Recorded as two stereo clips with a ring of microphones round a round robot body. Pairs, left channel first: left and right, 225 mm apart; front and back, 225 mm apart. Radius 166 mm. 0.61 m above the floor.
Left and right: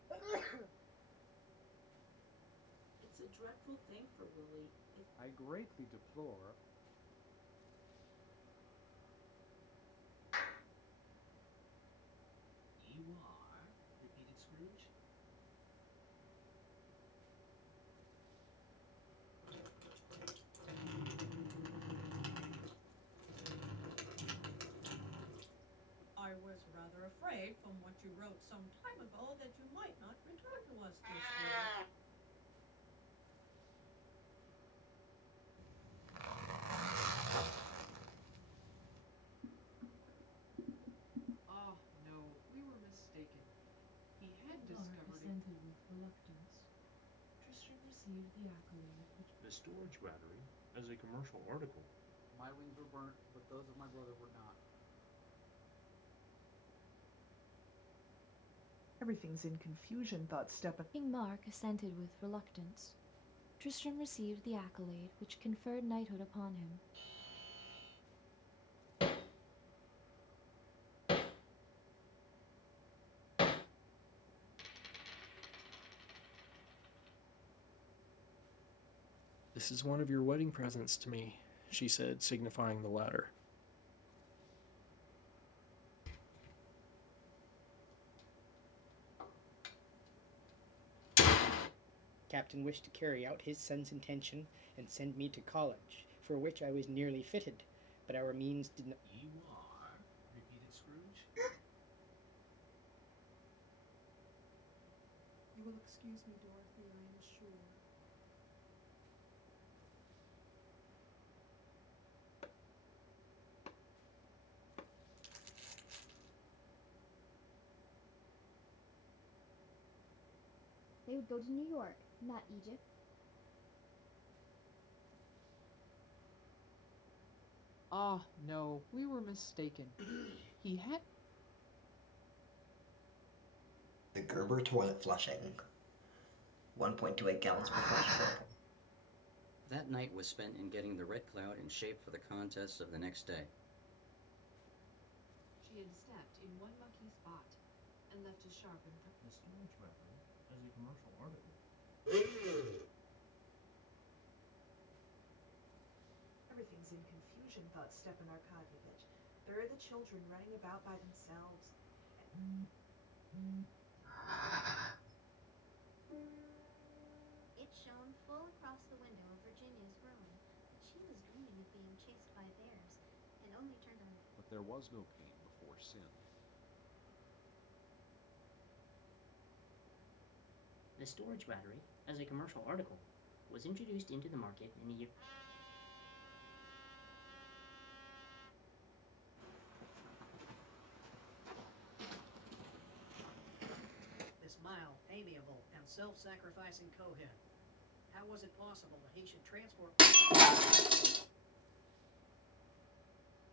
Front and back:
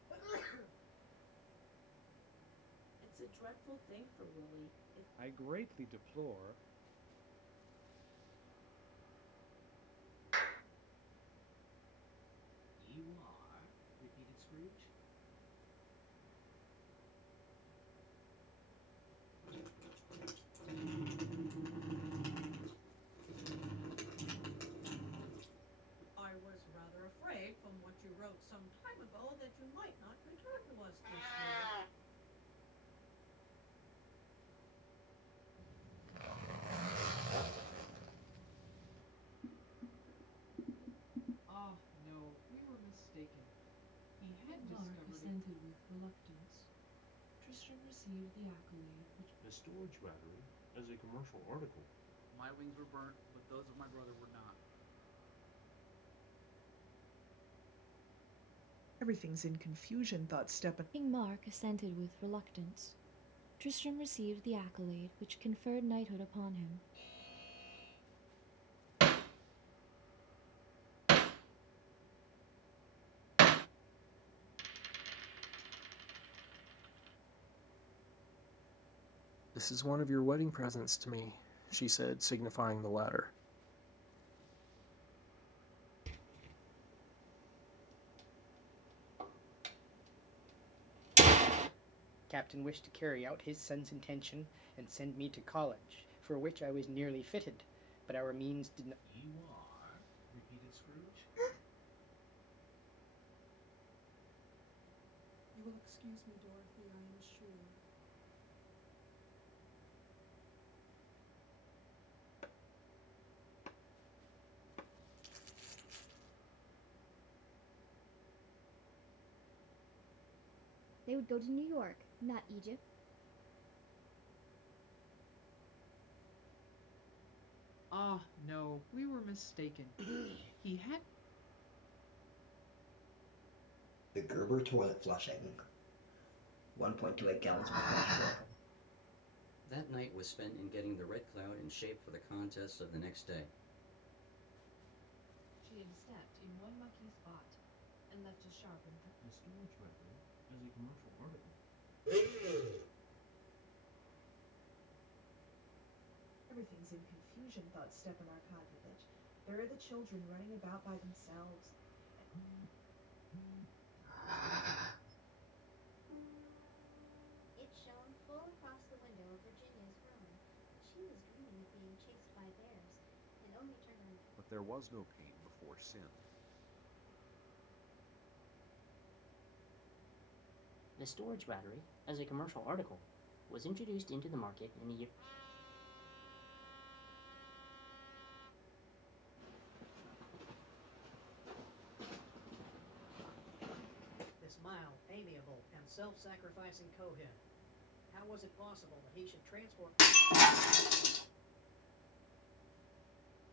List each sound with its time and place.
0.1 s a sneeze: 15° right, 1.4 m
3.0 s a woman speaking: 90° right, 5 m
5.2 s a man speaking: 155° left, 0.7 m
10.3 s a clap: 140° left, 2.0 m
12.8 s a man speaking: 85° right, 5 m
19.4 s dripping: 80° right, 4 m
26.2 s a woman speaking: 60° right, 4 m
31.0 s a cat meowing: 55° right, 1.8 m
35.6 s a zipper: 115° right, 0.9 m
39.4 s boiling: 95° right, 1.3 m
41.5 s a woman speaking: 75° right, 5 m
44.5 s a woman speaking: 135° right, 2.5 m
49.4 s a man speaking: 60° right, 1.7 m
52.3 s a man speaking: 165° right, 1.4 m
59.0 s a woman speaking: 170° right, 0.8 m
60.9 s a woman speaking: straight behind, 0.8 m
66.9 s a buzzer: 65° right, 1.9 m
69.0 s hammering: 165° left, 0.6 m
74.6 s a rattle: straight behind, 1.2 m
79.5 s a man speaking: 65° left, 0.7 m
86.1 s a door slam: 120° left, 1.3 m
92.3 s a man speaking: 95° right, 0.7 m
99.0 s a man speaking: 75° right, 3.5 m
101.4 s a gasp: 55° right, 5 m
105.5 s a woman speaking: 130° right, 1.1 m
112.4 s chopping: 45° left, 1.4 m
115.2 s crumpling: 110° right, 3.5 m
121.1 s a woman speaking: 160° left, 0.7 m
127.9 s a woman speaking: 20° left, 1.1 m
130.0 s a cough: 120° left, 2 m
134.2 s a toilet flushing: 65° right, 1.0 m
137.4 s breathing: 75° right, 5 m
139.7 s a man speaking: 55° right, 1.4 m
145.6 s a woman speaking: 100° right, 4.5 m
149.2 s a man speaking: 105° right, 4.5 m
152.1 s a blender: 125° right, 3 m
156.5 s a woman speaking: 105° right, 4 m
162.3 s a phone buzzing: 55° right, 6 m
164.0 s breathing: 125° right, 1.9 m
166.1 s a piano: 100° right, 4 m
167.6 s a woman speaking: 70° right, 2.5 m
174.4 s a man speaking: 120° left, 0.8 m
181.0 s a man speaking: 70° left, 2 m
185.2 s a trumpet: 75° right, 3 m
189.4 s footsteps: 100° right, 3 m; by 194.3 s 75° right, 0.6 m
194.4 s a man speaking: 85° right, 2.5 m
200.0 s breaking glass: 20° right, 1.9 m